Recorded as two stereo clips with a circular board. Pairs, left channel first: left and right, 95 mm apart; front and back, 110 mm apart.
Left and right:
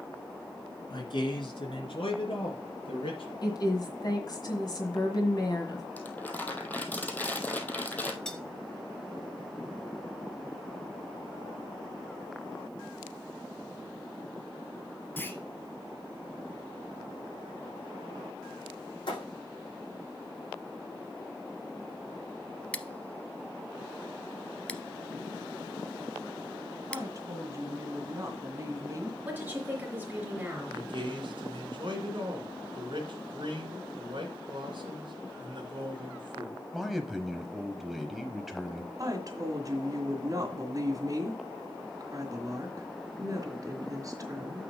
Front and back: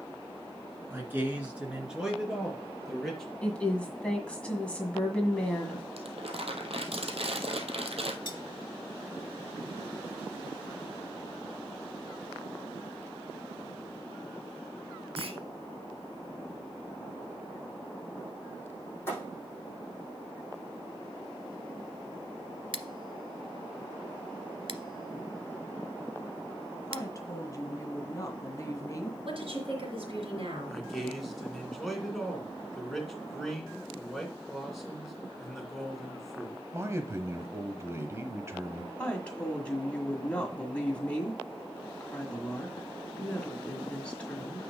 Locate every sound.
0.9 s a man speaking: 115° left, 2.5 m; by 3.3 s 85° left, 3.5 m
3.4 s a woman speaking: 75° left, 1.6 m
6.0 s crumpling: 160° left, 1.3 m
8.2 s cutlery clinking: 10° left, 1.0 m
15.2 s a clunk: 160° left, 1.5 m
19.1 s a thud: 65° left, 4.5 m
22.7 s scissors: 165° left, 0.6 m
26.9 s a woman speaking: 45° right, 1.7 m
29.2 s a woman speaking: 155° right, 3.5 m
30.7 s a man speaking: 90° right, 2.5 m
36.7 s a man speaking: 175° right, 1.0 m
39.0 s a woman speaking: 70° right, 1.7 m